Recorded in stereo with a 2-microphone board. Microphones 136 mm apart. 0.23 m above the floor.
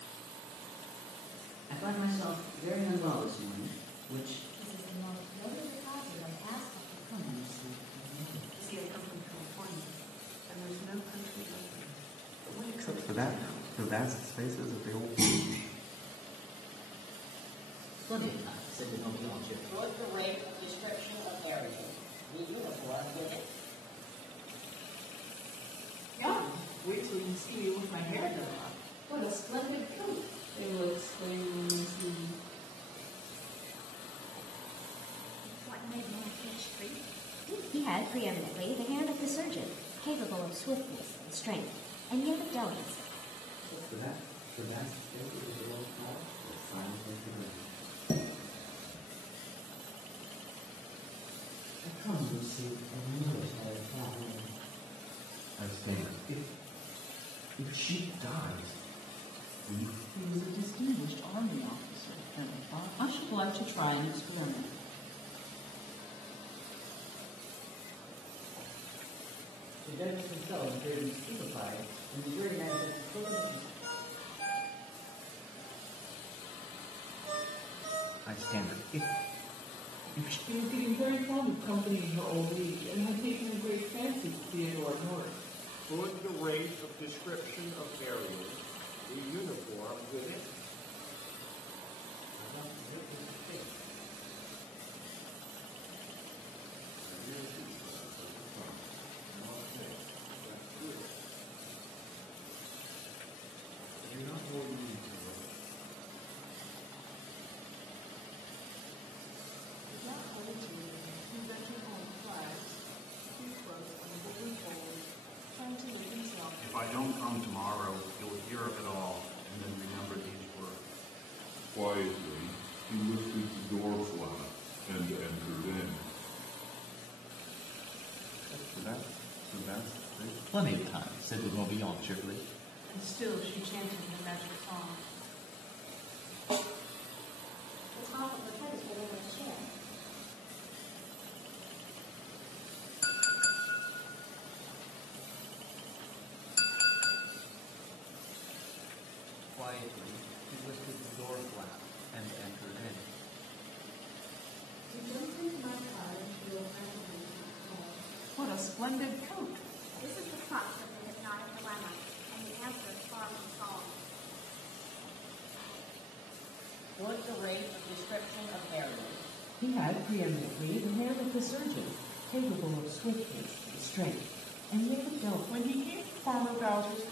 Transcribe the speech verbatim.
I find myself very unwell this morning, which this is the most notable cause I asked to come and see. See, I come from California, and there's no country like this. But when it Except for that, the vast spaces of the old world. 说点啊，这个东西要去。Wrote the rate description of everything. We uniform with it. Yeah, wait till you see me with my hair done up. What a splendid coat! They will explain when you see. What made him catch free? He had preeminently the hand of the surgeon, capable of swiftness and strength, and yet of delicacy. For that, the vast spaces of the world call the silence of the ground. I come to see a military problem. I think if, if she dies, we... He was a distinguished army officer, Colonel Park. I should like to try an experiment. The judges themselves appear to be stupefied, and the jury manifests the I stand if She was getting very fond of company in her old age and had taken a great fancy to Theodore North. Good the rate of description of areas, the uniform with it. If I don't come tomorrow, you'll hear of it all, and then remember these words. Quietly, he lifted the door flap and entered in. For that, for that, plenty of time, said the Mobillon cheerfully. And still she chanted her magic song. The top of the head is below the chair. Quietly, he lifted the door flap and entered in. What a splendid coat! This is the crux of the hypnotic dilemma, and the answer is far from solved. What's the rate of description of areas? He had preeminently the hand of the surgeon, capable of swiftness and strength, and yet of When he came to Farmer Bowser's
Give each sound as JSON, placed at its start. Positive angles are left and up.
{"t": 1.7, "sound": "a man speaking", "side_deg": -60, "distance_m": 4.0}
{"t": 4.6, "sound": "a woman speaking", "side_deg": 30, "distance_m": 2.0}
{"t": 6.9, "sound": "a woman speaking", "side_deg": -50, "distance_m": 1.8}
{"t": 8.6, "sound": "a woman speaking", "side_deg": -10, "distance_m": 3.0}
{"t": 12.8, "sound": "a man speaking", "side_deg": -5, "distance_m": 1.6}
{"t": 15.2, "sound": "a clunk", "side_deg": -65, "distance_m": 2.5}
{"t": 18.1, "sound": "a man speaking", "side_deg": -35, "distance_m": 3.0}
{"t": 19.7, "sound": "a man speaking", "side_deg": -40, "distance_m": 2.0}
{"t": 26.2, "sound": "a woman speaking", "side_deg": 20, "distance_m": 2.5}
{"t": 29.1, "sound": "a woman speaking", "side_deg": -35, "distance_m": 5.0}
{"t": 31.7, "sound": "keys jangling", "side_deg": 20, "distance_m": 1.6}
{"t": 35.4, "sound": "a woman speaking", "side_deg": 0, "distance_m": 2.5}
{"t": 37.7, "sound": "a woman speaking", "side_deg": 5, "distance_m": 1.6}
{"t": 43.6, "sound": "a man speaking", "side_deg": -65, "distance_m": 3.5}
{"t": 48.1, "sound": "dishes clattering", "side_deg": 40, "distance_m": 1.7}
{"t": 51.8, "sound": "a woman speaking", "side_deg": -25, "distance_m": 4.0}
{"t": 55.6, "sound": "a man speaking", "side_deg": -35, "distance_m": 1.4}
{"t": 60.1, "sound": "a woman speaking", "side_deg": 40, "distance_m": 1.5}
{"t": 63.0, "sound": "a woman speaking", "side_deg": 50, "distance_m": 1.4}
{"t": 69.9, "sound": "a man speaking", "side_deg": -30, "distance_m": 5.0}
{"t": 72.7, "sound": "a ringtone", "side_deg": -50, "distance_m": 4.5}
{"t": 78.3, "sound": "a man speaking", "side_deg": 10, "distance_m": 1.0}
{"t": 80.5, "sound": "a woman speaking", "side_deg": -20, "distance_m": 5.5}
{"t": 85.9, "sound": "a man speaking", "side_deg": 20, "distance_m": 1.6}
{"t": 92.4, "sound": "a man speaking", "side_deg": -65, "distance_m": 3.5}
{"t": 97.0, "sound": "a man speaking", "side_deg": -55, "distance_m": 2.5}
{"t": 104.0, "sound": "a man speaking", "side_deg": 10, "distance_m": 2.0}
{"t": 109.9, "sound": "a woman speaking", "side_deg": -40, "distance_m": 1.9}
{"t": 116.6, "sound": "a man speaking", "side_deg": 10, "distance_m": 2.0}
{"t": 121.8, "sound": "a man speaking", "side_deg": -10, "distance_m": 3.5}
{"t": 128.4, "sound": "a man speaking", "side_deg": 15, "distance_m": 1.2}
{"t": 130.5, "sound": "a man speaking", "side_deg": 15, "distance_m": 1.0}
{"t": 132.9, "sound": "a woman speaking", "side_deg": 5, "distance_m": 1.8}
{"t": 136.5, "sound": "a snare drum", "side_deg": -45, "distance_m": 0.7}
{"t": 137.9, "sound": "a woman speaking", "side_deg": -35, "distance_m": 2.5}
{"t": 143.0, "sound": "a clink", "side_deg": 25, "distance_m": 0.8}
{"t": 149.6, "sound": "a man speaking", "side_deg": 5, "distance_m": 1.1}
{"t": 154.9, "sound": "a woman speaking", "side_deg": 10, "distance_m": 3.5}
{"t": 158.4, "sound": "a woman speaking", "side_deg": 20, "distance_m": 1.3}
{"t": 160.0, "sound": "a woman speaking", "side_deg": -20, "distance_m": 2.5}
{"t": 167.0, "sound": "a man speaking", "side_deg": 25, "distance_m": 1.3}
{"t": 169.6, "sound": "a woman speaking", "side_deg": 25, "distance_m": 1.1}
{"t": 175.5, "sound": "a woman speaking", "side_deg": 5, "distance_m": 1.3}